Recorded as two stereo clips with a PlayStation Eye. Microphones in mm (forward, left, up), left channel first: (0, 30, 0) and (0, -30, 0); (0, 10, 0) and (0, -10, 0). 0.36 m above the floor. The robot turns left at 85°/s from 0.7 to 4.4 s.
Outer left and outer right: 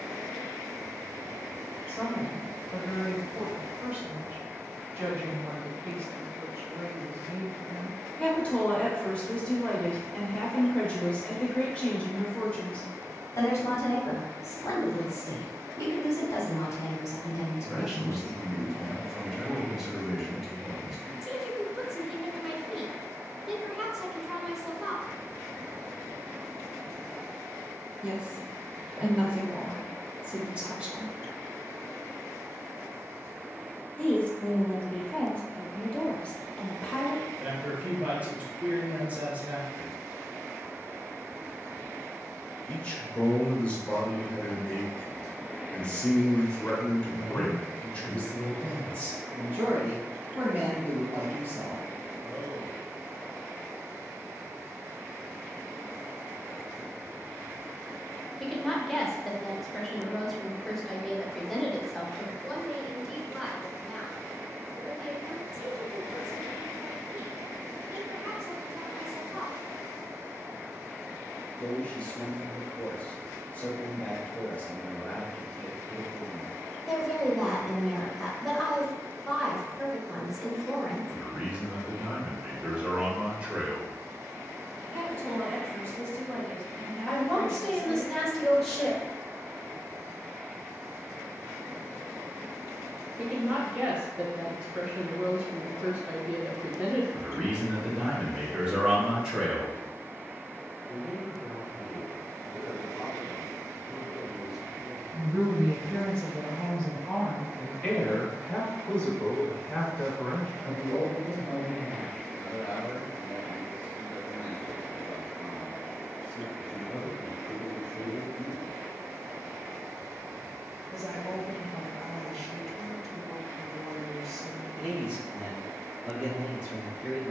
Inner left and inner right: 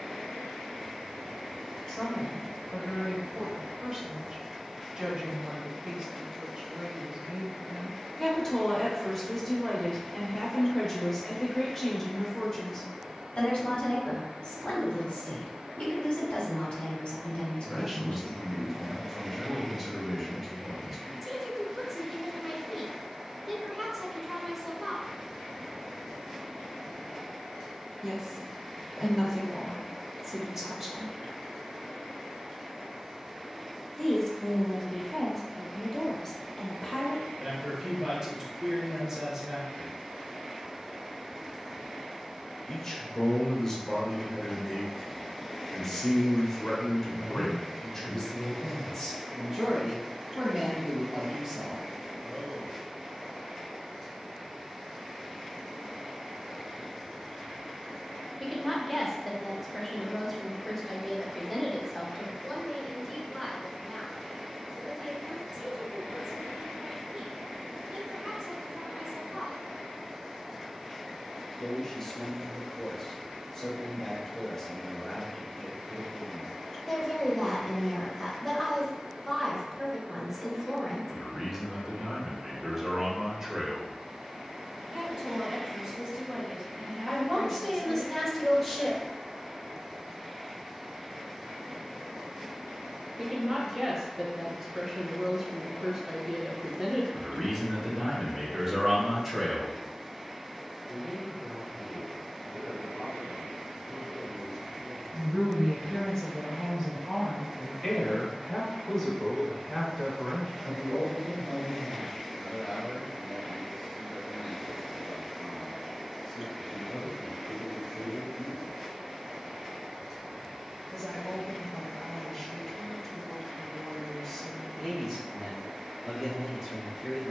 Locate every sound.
1.9 s a woman speaking: 130° left, 1.2 m; by 8.0 s 85° right, 1.2 m
8.2 s a woman speaking: 20° left (ahead or behind), 0.9 m
13.3 s a woman speaking: 55° left (ahead or behind), 1.5 m
17.6 s a man speaking: 5° right (ahead or behind), 1.7 m
21.2 s a woman speaking: 5° right (ahead or behind), 0.9 m
28.0 s a woman speaking: 20° right (ahead or behind), 0.9 m
34.0 s a woman speaking: 20° left (ahead or behind), 0.8 m
37.4 s a man speaking: 25° right (ahead or behind), 0.9 m
42.7 s a man speaking: 20° left (ahead or behind), 0.9 m
47.1 s a man speaking: 20° left (ahead or behind), 1.2 m
49.3 s a man speaking: 35° right (ahead or behind), 1.7 m
52.2 s a man speaking: 30° right (ahead or behind), 1.1 m
58.4 s a woman speaking: 5° left (ahead or behind), 0.8 m
62.4 s a woman speaking: 5° left (ahead or behind), 1.0 m
65.5 s a woman speaking: 35° right (ahead or behind), 1.3 m
71.6 s a man speaking: 25° left (ahead or behind), 0.8 m
76.8 s a woman speaking: centre (ahead or behind), 1.1 m
81.1 s a man speaking: 20° right (ahead or behind), 0.9 m
84.9 s a woman speaking: 45° right (ahead or behind), 1.9 m
87.1 s a woman speaking: 10° left (ahead or behind), 1.5 m
93.2 s a woman speaking: 25° right (ahead or behind), 1.3 m
97.1 s a man speaking: 15° right (ahead or behind), 1.3 m
100.9 s a man speaking: centre (ahead or behind), 1.1 m
105.1 s a woman speaking: 15° left (ahead or behind), 1.9 m
107.6 s a man speaking: 20° left (ahead or behind), 1.1 m
110.6 s a man speaking: 20° left (ahead or behind), 1.6 m
112.3 s a man speaking: 15° left (ahead or behind), 1.4 m
116.6 s a man speaking: 25° left (ahead or behind), 0.9 m
120.9 s a woman speaking: 5° left (ahead or behind), 1.5 m
124.8 s a man speaking: 20° right (ahead or behind), 1.8 m